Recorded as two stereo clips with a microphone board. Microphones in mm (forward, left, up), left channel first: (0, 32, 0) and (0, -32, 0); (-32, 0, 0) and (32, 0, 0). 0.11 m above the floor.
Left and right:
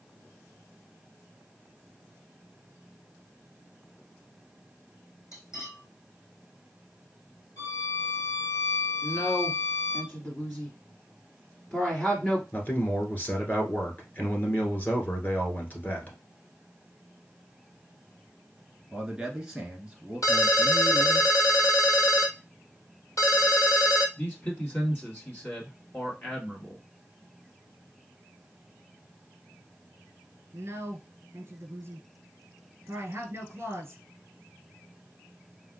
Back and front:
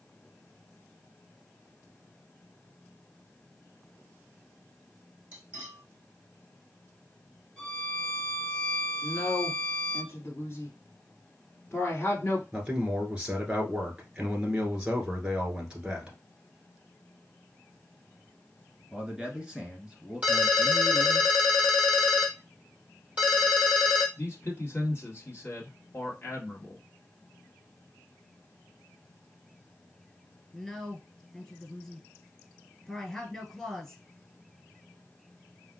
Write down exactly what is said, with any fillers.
No, answered the Woozy, for I have no... Nothing more was said about work, and when the meal was over, they all went to bed. While the Deadly Sands, Wolf had any... These pithy sentences, he said, are admirable. No, answered the Woozy, for I have no claws.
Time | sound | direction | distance
5.3 | cutlery clinking | 65° left | 2.5 m
7.6 | a violin | 110° left | 1.4 m
9.0 | a woman speaking | 160° left | 1.3 m
12.5 | a man speaking | 65° left | 1.4 m
18.9 | a man speaking | 45° right | 1.4 m
20.2 | a ringtone | 65° left | 2.5 m
24.2 | a man speaking | 140° left | 1.7 m
30.5 | a woman speaking | 105° right | 1.5 m